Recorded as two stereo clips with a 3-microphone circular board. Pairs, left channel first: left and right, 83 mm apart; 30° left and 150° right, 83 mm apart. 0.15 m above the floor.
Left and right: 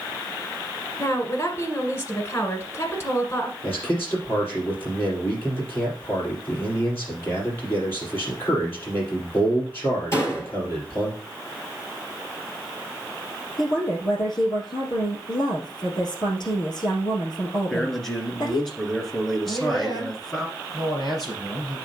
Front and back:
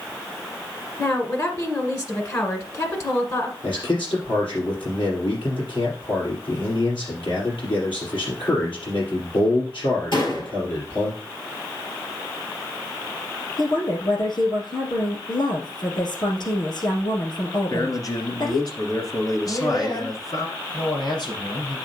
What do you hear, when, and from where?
1.0 s a woman speaking: 50° left, 1.6 m
3.6 s a man speaking: 25° left, 4 m
10.1 s a door slam: 35° left, 2.5 m
13.6 s a woman speaking: 55° left, 5.5 m
17.7 s a man speaking: 5° left, 1.8 m
19.5 s a man speaking: 45° left, 4 m